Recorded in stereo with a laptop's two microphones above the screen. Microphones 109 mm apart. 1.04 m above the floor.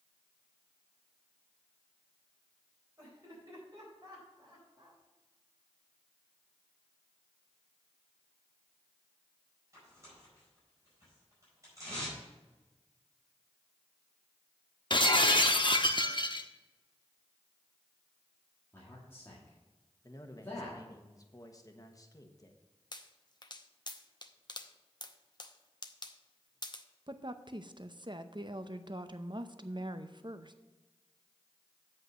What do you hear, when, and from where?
3.0 s laughter: 30° right (ahead or behind), 4.5 m; by 5.0 s 45° right (ahead or behind), 3.5 m
9.7 s tearing paper: 30° right (ahead or behind), 4.5 m
14.9 s breaking glass: 45° left (ahead or behind), 0.7 m
18.7 s a man speaking: 20° left (ahead or behind), 1.6 m
20.0 s a man speaking: 30° left (ahead or behind), 1.2 m
22.9 s a pop: 40° left (ahead or behind), 0.7 m
27.1 s a woman speaking: 45° right (ahead or behind), 0.7 m